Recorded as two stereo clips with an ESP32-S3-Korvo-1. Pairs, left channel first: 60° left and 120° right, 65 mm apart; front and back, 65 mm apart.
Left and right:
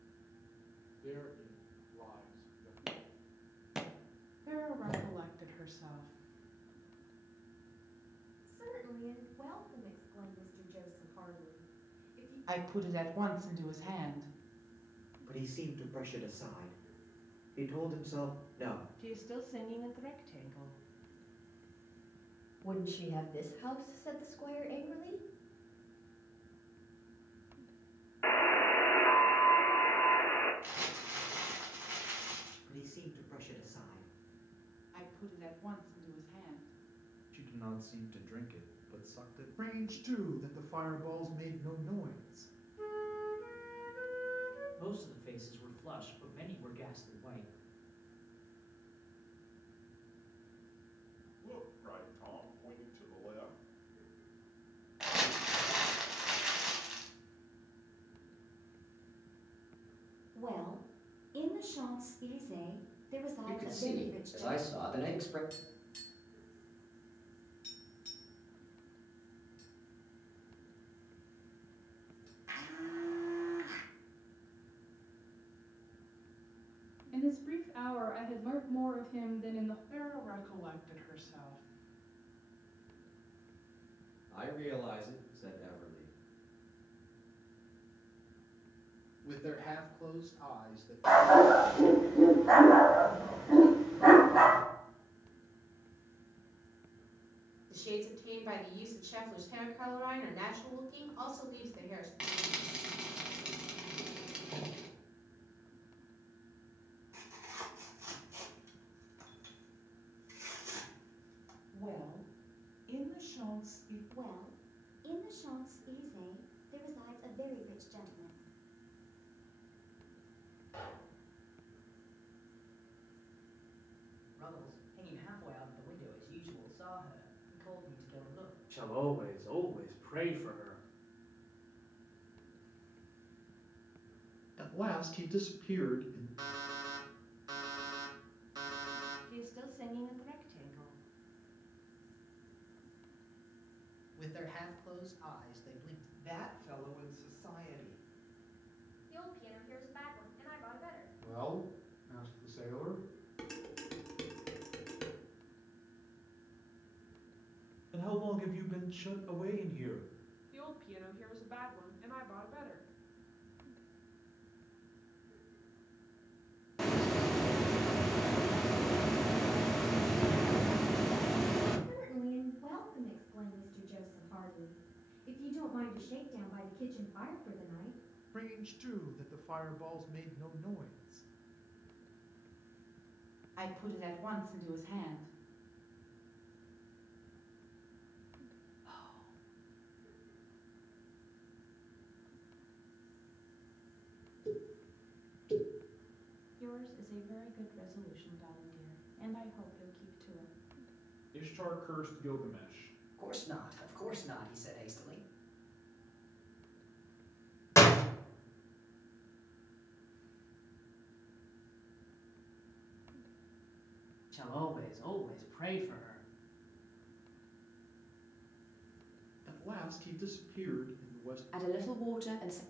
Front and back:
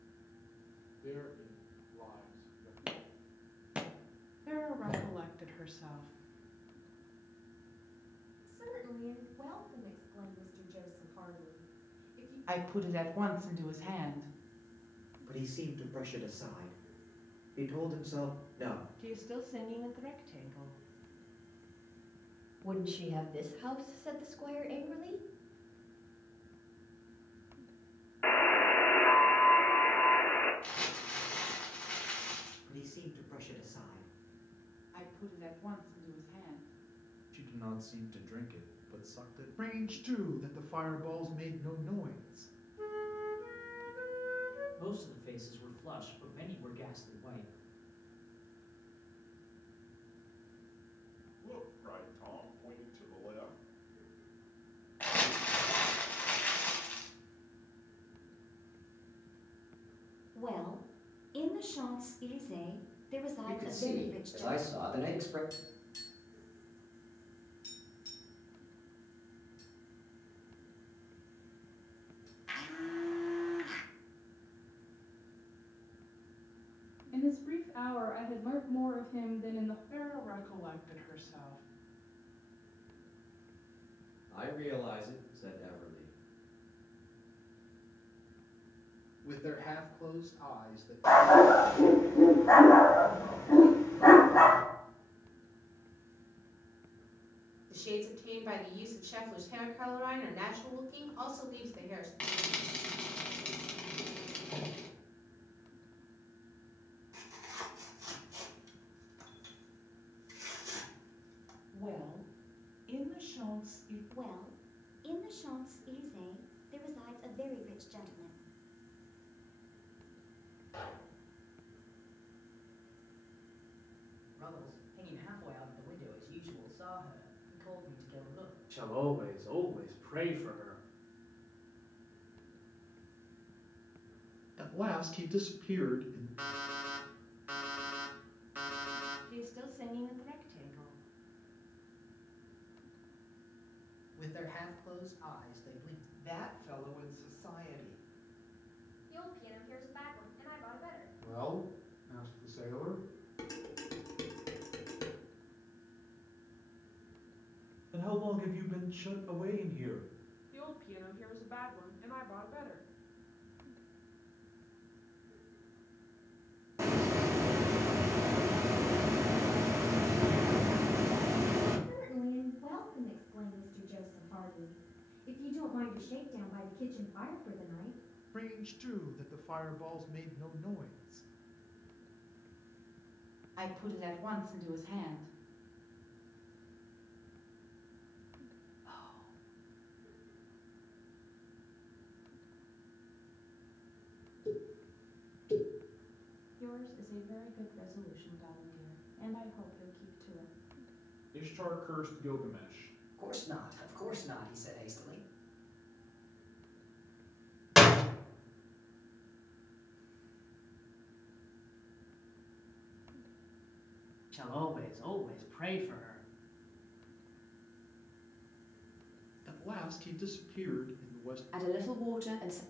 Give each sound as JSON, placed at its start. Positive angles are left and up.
{"t": 1.0, "sound": "a man speaking", "azimuth_deg": -30, "distance_m": 2.5}
{"t": 2.9, "sound": "a clap", "azimuth_deg": 175, "distance_m": 0.5}
{"t": 4.5, "sound": "a woman speaking", "azimuth_deg": -105, "distance_m": 0.9}
{"t": 8.5, "sound": "a woman speaking", "azimuth_deg": -175, "distance_m": 1.3}
{"t": 12.5, "sound": "a woman speaking", "azimuth_deg": -130, "distance_m": 0.8}
{"t": 15.3, "sound": "a man speaking", "azimuth_deg": -165, "distance_m": 2.0}
{"t": 19.0, "sound": "a woman speaking", "azimuth_deg": 130, "distance_m": 0.5}
{"t": 22.6, "sound": "a woman speaking", "azimuth_deg": 110, "distance_m": 0.9}
{"t": 28.2, "sound": "a buzzer", "azimuth_deg": 35, "distance_m": 0.7}
{"t": 30.6, "sound": "crumpling", "azimuth_deg": -65, "distance_m": 1.5}
{"t": 32.7, "sound": "a man speaking", "azimuth_deg": 10, "distance_m": 2.0}
{"t": 34.9, "sound": "a woman speaking", "azimuth_deg": -30, "distance_m": 1.5}
{"t": 37.3, "sound": "a man speaking", "azimuth_deg": -175, "distance_m": 0.8}
{"t": 39.6, "sound": "a man speaking", "azimuth_deg": -110, "distance_m": 0.9}
{"t": 42.8, "sound": "a flute", "azimuth_deg": 155, "distance_m": 1.1}
{"t": 44.8, "sound": "a man speaking", "azimuth_deg": -5, "distance_m": 1.6}
{"t": 51.4, "sound": "a man speaking", "azimuth_deg": 15, "distance_m": 1.3}
{"t": 55.0, "sound": "crumpling", "azimuth_deg": -40, "distance_m": 0.9}
{"t": 60.4, "sound": "a woman speaking", "azimuth_deg": -80, "distance_m": 1.1}
{"t": 63.5, "sound": "a man speaking", "azimuth_deg": 155, "distance_m": 1.8}
{"t": 65.5, "sound": "tapping", "azimuth_deg": -10, "distance_m": 2.0}
{"t": 72.5, "sound": "a blender", "azimuth_deg": -85, "distance_m": 0.7}
{"t": 77.1, "sound": "a woman speaking", "azimuth_deg": -35, "distance_m": 1.5}
{"t": 79.9, "sound": "a woman speaking", "azimuth_deg": -40, "distance_m": 2.5}
{"t": 84.3, "sound": "a man speaking", "azimuth_deg": -10, "distance_m": 2.0}
{"t": 89.2, "sound": "a man speaking", "azimuth_deg": -30, "distance_m": 1.7}
{"t": 91.0, "sound": "a dog barking", "azimuth_deg": -35, "distance_m": 1.4}
{"t": 97.7, "sound": "a woman speaking", "azimuth_deg": -140, "distance_m": 1.6}
{"t": 102.2, "sound": "frying", "azimuth_deg": -55, "distance_m": 1.0}
{"t": 107.1, "sound": "tearing paper", "azimuth_deg": -160, "distance_m": 1.1}
{"t": 111.7, "sound": "a woman speaking", "azimuth_deg": -125, "distance_m": 1.3}
{"t": 114.1, "sound": "a woman speaking", "azimuth_deg": -100, "distance_m": 1.0}
{"t": 120.7, "sound": "knocking", "azimuth_deg": 10, "distance_m": 1.4}
{"t": 124.4, "sound": "a man speaking", "azimuth_deg": 180, "distance_m": 1.6}
{"t": 128.7, "sound": "a man speaking", "azimuth_deg": -165, "distance_m": 2.0}
{"t": 134.6, "sound": "a man speaking", "azimuth_deg": 120, "distance_m": 1.1}
{"t": 136.4, "sound": "an alarm clock", "azimuth_deg": -120, "distance_m": 1.0}
{"t": 139.3, "sound": "a woman speaking", "azimuth_deg": -160, "distance_m": 0.7}
{"t": 144.2, "sound": "a man speaking", "azimuth_deg": -25, "distance_m": 0.9}
{"t": 146.2, "sound": "a woman speaking", "azimuth_deg": -55, "distance_m": 1.9}
{"t": 149.1, "sound": "a woman speaking", "azimuth_deg": 0, "distance_m": 1.6}
{"t": 151.2, "sound": "a man speaking", "azimuth_deg": -10, "distance_m": 2.0}
{"t": 153.4, "sound": "dishes clattering", "azimuth_deg": -20, "distance_m": 0.7}
{"t": 157.9, "sound": "a man speaking", "azimuth_deg": 160, "distance_m": 0.8}
{"t": 160.5, "sound": "a woman speaking", "azimuth_deg": -45, "distance_m": 0.9}
{"t": 166.8, "sound": "a hiss", "azimuth_deg": 145, "distance_m": 0.7}
{"t": 171.9, "sound": "a woman speaking", "azimuth_deg": -20, "distance_m": 1.2}
{"t": 178.3, "sound": "a man speaking", "azimuth_deg": -65, "distance_m": 0.6}
{"t": 183.6, "sound": "a woman speaking", "azimuth_deg": -170, "distance_m": 1.4}
{"t": 188.8, "sound": "whispering", "azimuth_deg": -40, "distance_m": 2.5}
{"t": 194.4, "sound": "a pop", "azimuth_deg": -40, "distance_m": 2.5}
{"t": 196.6, "sound": "a woman speaking", "azimuth_deg": -35, "distance_m": 1.5}
{"t": 201.3, "sound": "a man speaking", "azimuth_deg": 175, "distance_m": 0.9}
{"t": 203.2, "sound": "a man speaking", "azimuth_deg": 165, "distance_m": 1.3}
{"t": 207.8, "sound": "a door slam", "azimuth_deg": 95, "distance_m": 0.7}
{"t": 214.3, "sound": "a man speaking", "azimuth_deg": 65, "distance_m": 0.8}
{"t": 219.4, "sound": "a man speaking", "azimuth_deg": -75, "distance_m": 0.9}
{"t": 221.5, "sound": "a woman speaking", "azimuth_deg": 145, "distance_m": 0.7}